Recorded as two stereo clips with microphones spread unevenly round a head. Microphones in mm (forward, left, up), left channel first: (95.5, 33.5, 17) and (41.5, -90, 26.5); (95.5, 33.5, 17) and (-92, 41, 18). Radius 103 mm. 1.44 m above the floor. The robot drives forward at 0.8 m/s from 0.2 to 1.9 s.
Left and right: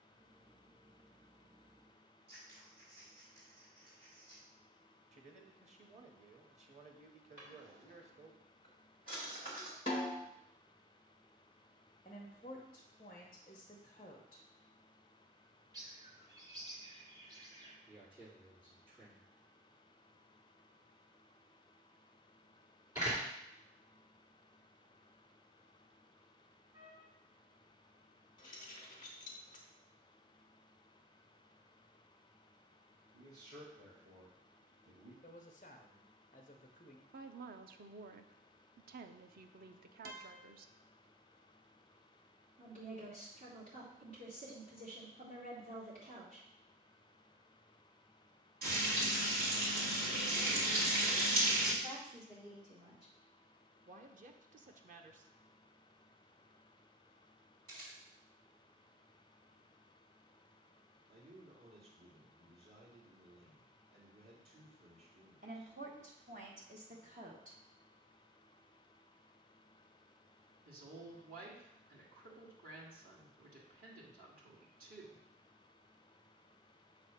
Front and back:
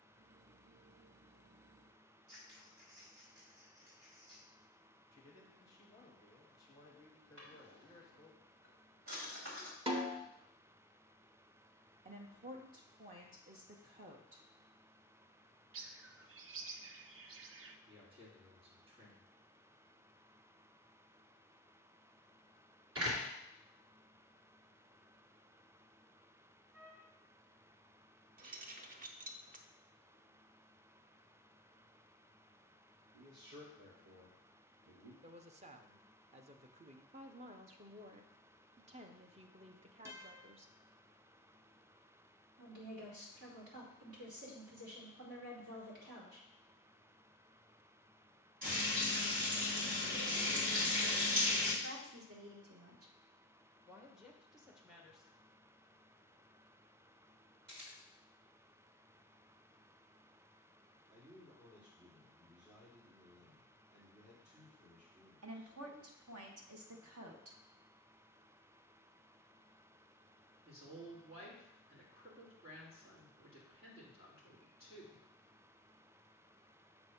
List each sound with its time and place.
2.3 s scissors: 140° right, 4 m
5.1 s a man speaking: 80° right, 1.3 m
7.4 s a drawer: 160° right, 2 m
9.9 s a snare drum: 125° left, 1.0 m
12.1 s a woman speaking: 130° left, 0.7 m
15.7 s a bird: 175° left, 0.6 m
17.9 s a man speaking: 155° right, 4 m
22.9 s a door slam: 170° left, 2.5 m
26.7 s a trumpet: 175° right, 3 m
28.4 s keys jangling: 135° left, 0.7 m
33.1 s a man speaking: 145° right, 2.5 m
35.2 s a man speaking: 120° left, 0.7 m
37.1 s a woman speaking: 120° right, 0.5 m
40.0 s a guitar: 105° right, 0.8 m
42.6 s a woman speaking: 170° right, 2.5 m
48.6 s frying: 130° right, 2 m
51.8 s a woman speaking: 175° left, 1.6 m
53.9 s a woman speaking: 95° right, 0.9 m
57.7 s a camera shutter: 140° right, 3.5 m
61.1 s a man speaking: 125° right, 2.5 m
65.4 s a woman speaking: 170° right, 1.1 m
70.7 s a woman speaking: 120° right, 1.9 m